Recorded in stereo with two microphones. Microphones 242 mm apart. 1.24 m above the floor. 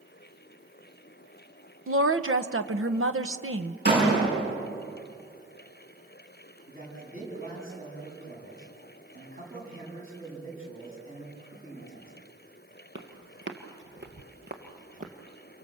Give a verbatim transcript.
Flora dressed up in her mother's thing. Got my big glass of clothes and a couple of hammers for the victuals and a cooking utensil.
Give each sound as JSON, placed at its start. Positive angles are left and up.
{"t": 1.9, "sound": "a woman speaking", "side_deg": -60, "distance_m": 1.0}
{"t": 3.9, "sound": "a door slam", "side_deg": -45, "distance_m": 7.5}
{"t": 6.7, "sound": "a man speaking", "side_deg": -35, "distance_m": 8.0}
{"t": 12.9, "sound": "footsteps", "side_deg": -55, "distance_m": 2.0}